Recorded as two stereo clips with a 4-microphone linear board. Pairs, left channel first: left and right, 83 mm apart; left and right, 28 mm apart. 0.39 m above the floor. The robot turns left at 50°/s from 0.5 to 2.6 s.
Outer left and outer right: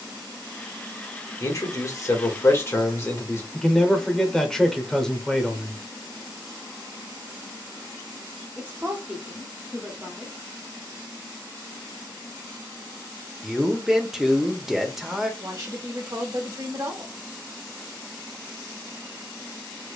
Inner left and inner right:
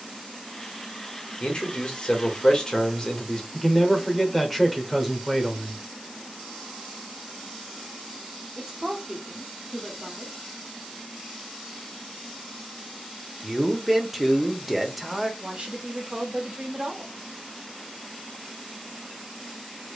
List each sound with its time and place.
1.4 s a man speaking: 115° left, 1.2 m; by 3.4 s 55° left, 1.2 m
3.5 s a man speaking: 5° left (ahead or behind), 1.0 m
8.6 s a woman speaking: 20° right (ahead or behind), 0.9 m
13.4 s a man speaking: 5° right (ahead or behind), 0.8 m
15.4 s a woman speaking: 40° right (ahead or behind), 1.6 m